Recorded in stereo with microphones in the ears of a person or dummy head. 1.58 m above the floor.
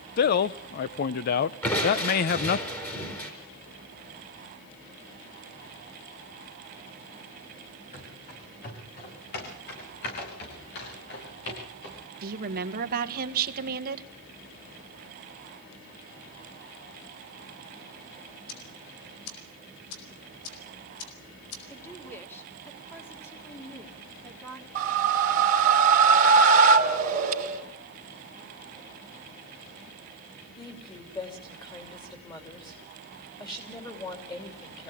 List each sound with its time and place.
0.2 s a man speaking: 45° left (ahead or behind), 0.7 m
1.6 s crushing: 15° left (ahead or behind), 5 m
7.9 s running footsteps: 50° left (ahead or behind), 8.5 m; by 12.0 s 65° left (ahead or behind), 11.5 m
12.2 s a woman speaking: 50° right (ahead or behind), 1.9 m
18.5 s ticking: 80° left, 5 m
21.7 s a woman speaking: 15° left (ahead or behind), 3.5 m
24.8 s a whoosh: 40° right (ahead or behind), 3 m
30.6 s a woman speaking: 25° left (ahead or behind), 3.5 m